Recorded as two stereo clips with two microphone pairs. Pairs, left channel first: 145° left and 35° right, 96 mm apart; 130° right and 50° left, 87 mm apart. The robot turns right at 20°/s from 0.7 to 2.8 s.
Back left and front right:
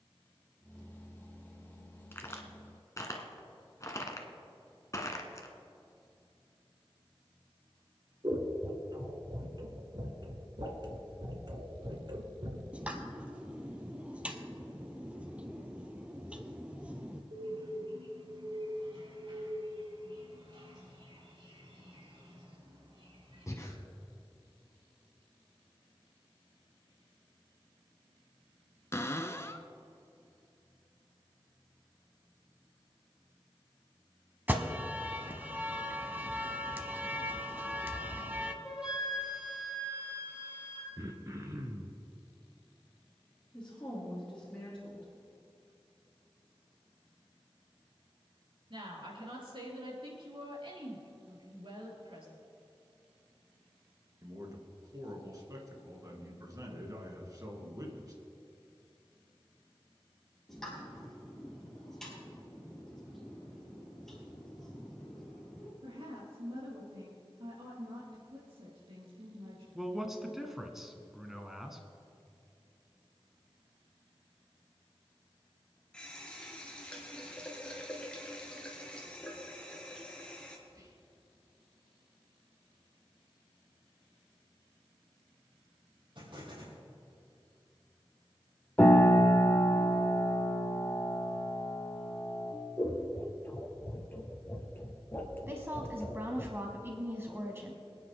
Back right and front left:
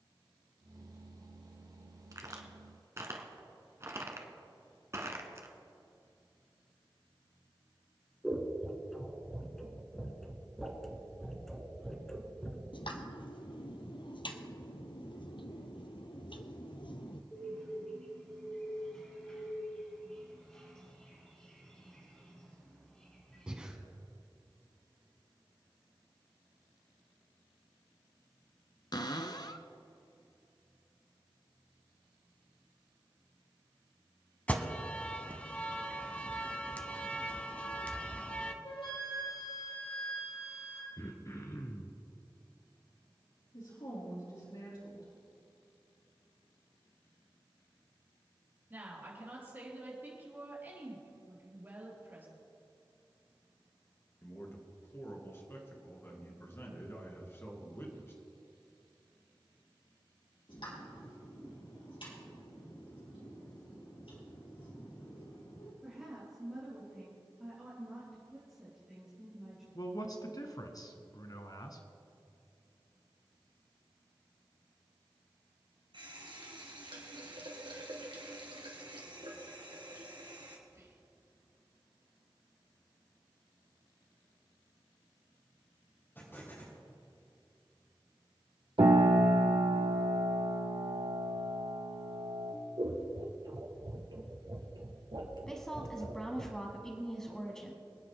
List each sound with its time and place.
2.1 s a crack: 85° left, 1.4 m; by 5.5 s 100° left, 1.4 m
8.2 s scissors: 45° right, 1.6 m
12.7 s a pop: 115° right, 1.0 m
17.3 s a bird: 55° right, 4.5 m
23.5 s breathing: 125° left, 1.5 m
28.9 s a cupboard door: 160° right, 0.8 m
34.5 s an alarm: 85° right, 1.0 m
38.6 s a flute: 120° right, 4 m
41.0 s throat clearing: 85° right, 1.3 m
43.5 s a woman speaking: 140° right, 4.5 m
48.7 s a woman speaking: 20° right, 4 m
54.2 s a man speaking: 75° right, 2.5 m
60.5 s a pop: 130° right, 3.5 m
65.8 s a woman speaking: 40° right, 4 m
69.8 s a man speaking: 120° right, 1.4 m
75.9 s a running tap: 65° left, 2.5 m
80.7 s whispering: 5° left, 2.5 m
86.2 s an explosion: 65° right, 3.5 m
88.8 s a piano: 70° left, 1.9 m
92.8 s scissors: 75° left, 2.5 m
95.5 s a woman speaking: 60° right, 1.1 m